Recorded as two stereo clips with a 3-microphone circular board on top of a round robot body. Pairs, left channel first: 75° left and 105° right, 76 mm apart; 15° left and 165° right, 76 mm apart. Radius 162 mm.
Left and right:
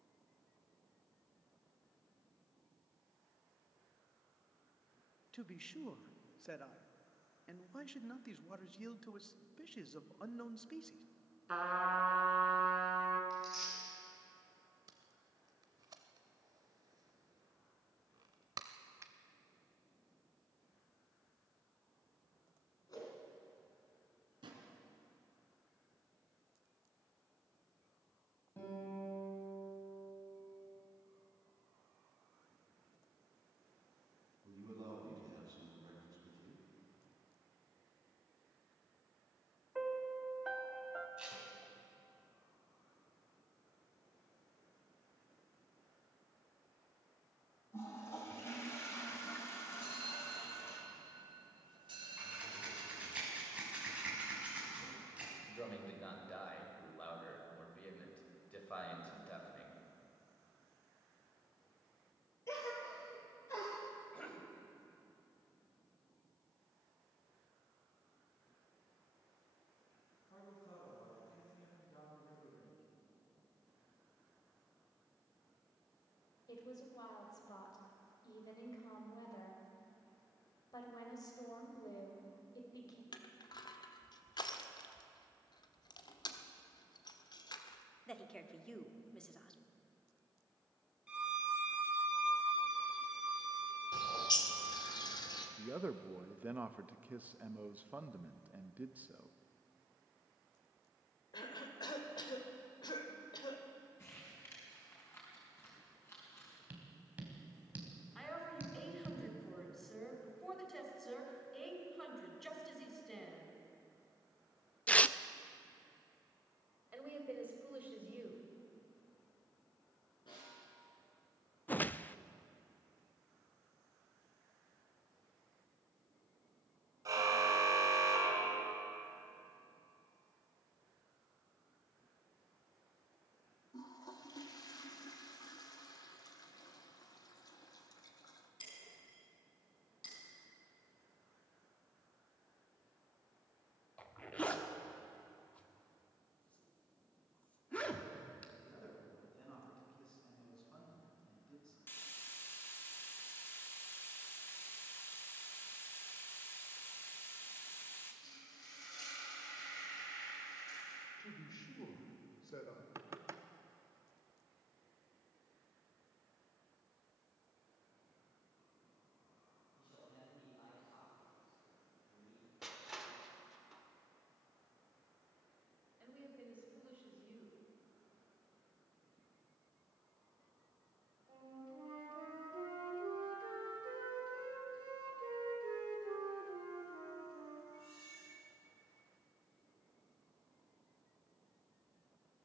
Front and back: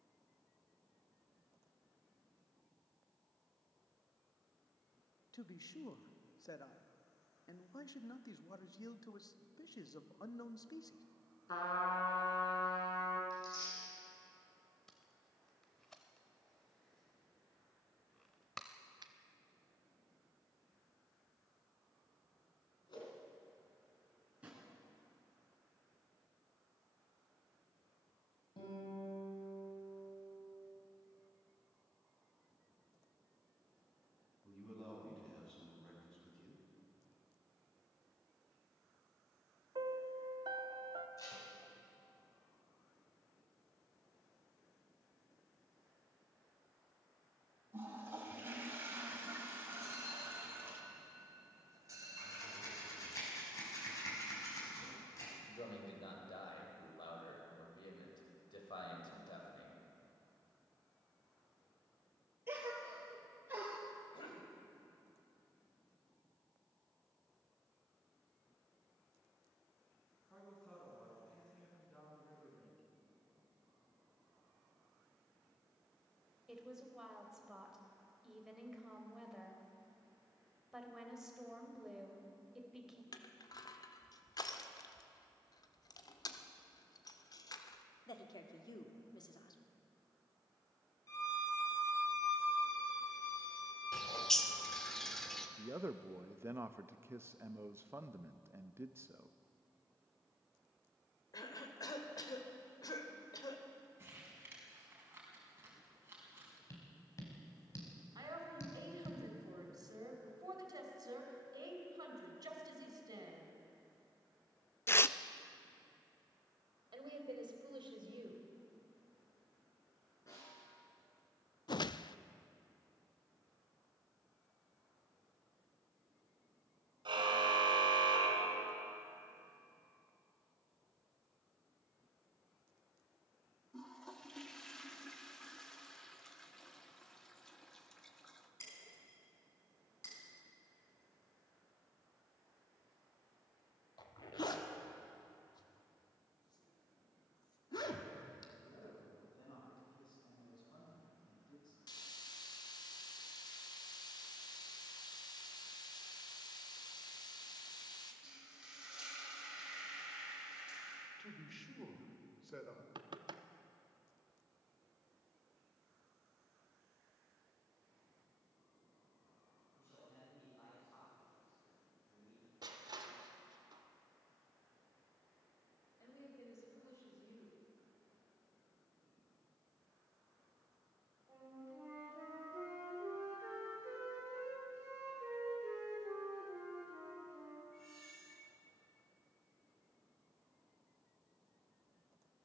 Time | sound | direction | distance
5.3 | a man speaking | 5° right | 1.0 m
11.5 | a trumpet | 25° right | 2.5 m
13.3 | tearing paper | 20° right | 8 m
14.9 | tape being pulled | 70° right | 0.5 m
19.0 | a finger snap | 155° right | 1.4 m
22.9 | a whoosh | 35° left | 4.5 m
24.4 | a drawer | 90° right | 3.5 m
28.6 | a guitar | 10° left | 5.5 m
34.4 | a man speaking | 65° right | 7 m
39.8 | a piano | 170° left | 1.4 m
41.2 | tape being pulled | 30° right | 4 m
47.7 | a toilet flushing | 135° left | 2.5 m
49.8 | a bell | 115° right | 1.8 m
52.2 | scissors | 35° right | 6.5 m
55.5 | a man speaking | straight ahead | 4.5 m
62.5 | a gasp | 135° left | 3.5 m
64.1 | a cough | straight ahead | 4.5 m
70.3 | a man speaking | 95° left | 9 m
76.5 | a woman speaking | 110° left | 3.5 m
83.1 | crushing | 50° left | 1.4 m
88.1 | a woman speaking | 5° right | 2 m
91.1 | a violin | 30° right | 4.5 m
93.9 | a bird | 100° left | 1.8 m
95.6 | a man speaking | 155° right | 0.9 m
101.3 | a cough | 50° left | 2.5 m
104.0 | crumpling | 135° left | 5 m
106.7 | tapping | 35° right | 3.5 m
108.2 | a woman speaking | 160° left | 4 m
114.9 | tearing paper | 20° left | 0.8 m
116.9 | a woman speaking | 175° right | 3 m
120.3 | a snare drum | 65° left | 9.5 m
121.7 | a whoosh | 10° left | 0.6 m
127.0 | a car horn | 150° right | 2.5 m
133.7 | a toilet flushing | 100° left | 1.6 m
138.6 | breaking glass | 70° left | 4.5 m
144.0 | a zipper | 5° left | 1.8 m
148.6 | a man speaking | 5° right | 7.5 m
151.9 | frying | 15° left | 1.9 m
158.2 | frying | 120° left | 6 m
161.2 | a man speaking | 105° left | 3 m
162.9 | knocking | 155° right | 0.9 m
169.8 | a man speaking | 70° left | 6.5 m
172.6 | crushing | 170° left | 1.9 m
176.0 | a woman speaking | 35° right | 5.5 m
181.3 | a flute | 100° right | 4.5 m
187.7 | a squeak | 95° left | 9.5 m